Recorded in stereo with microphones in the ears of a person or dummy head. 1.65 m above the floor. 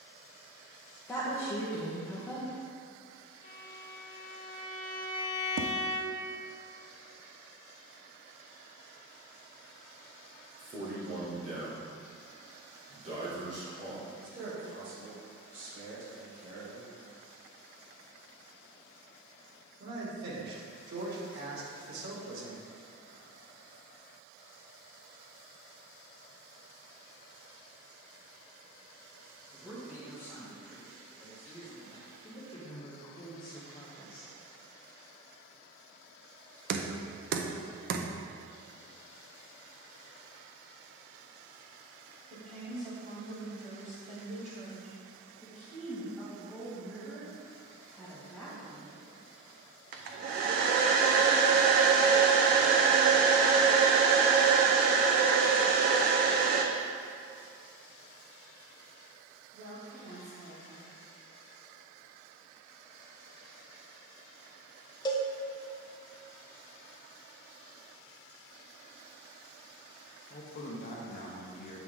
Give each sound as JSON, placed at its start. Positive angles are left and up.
{"t": 1.1, "sound": "a woman speaking", "side_deg": 10, "distance_m": 1.2}
{"t": 3.4, "sound": "a violin", "side_deg": 50, "distance_m": 0.7}
{"t": 5.6, "sound": "tapping", "side_deg": -70, "distance_m": 0.6}
{"t": 10.6, "sound": "a man speaking", "side_deg": -45, "distance_m": 1.8}
{"t": 14.2, "sound": "a man speaking", "side_deg": -70, "distance_m": 2.5}
{"t": 19.8, "sound": "a man speaking", "side_deg": -55, "distance_m": 2.0}
{"t": 29.5, "sound": "a man speaking", "side_deg": -20, "distance_m": 2.0}
{"t": 32.2, "sound": "a woman speaking", "side_deg": 25, "distance_m": 1.6}
{"t": 36.7, "sound": "knocking", "side_deg": -50, "distance_m": 0.6}
{"t": 42.3, "sound": "a woman speaking", "side_deg": -45, "distance_m": 2.5}
{"t": 45.4, "sound": "a woman speaking", "side_deg": -5, "distance_m": 1.8}
{"t": 49.9, "sound": "a hair dryer", "side_deg": -60, "distance_m": 0.8}
{"t": 59.5, "sound": "a woman speaking", "side_deg": -60, "distance_m": 2.5}
{"t": 65.0, "sound": "a cowbell", "side_deg": 30, "distance_m": 0.8}
{"t": 70.3, "sound": "a man speaking", "side_deg": 40, "distance_m": 1.0}